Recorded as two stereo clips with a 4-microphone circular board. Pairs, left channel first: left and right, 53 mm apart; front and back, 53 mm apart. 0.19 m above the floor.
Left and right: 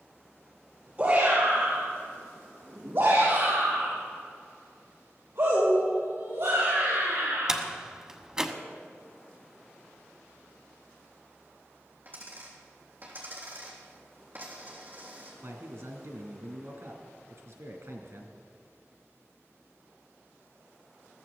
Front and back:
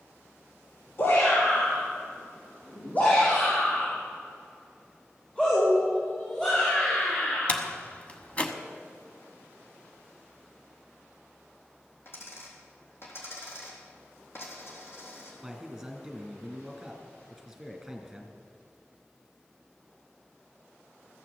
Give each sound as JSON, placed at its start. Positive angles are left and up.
{"t": 1.0, "sound": "a shout", "azimuth_deg": -35, "distance_m": 4.5}
{"t": 7.5, "sound": "a door slam", "azimuth_deg": -25, "distance_m": 1.2}
{"t": 12.1, "sound": "a dropped coin", "azimuth_deg": -40, "distance_m": 3.5}
{"t": 15.4, "sound": "a man speaking", "azimuth_deg": -100, "distance_m": 2.5}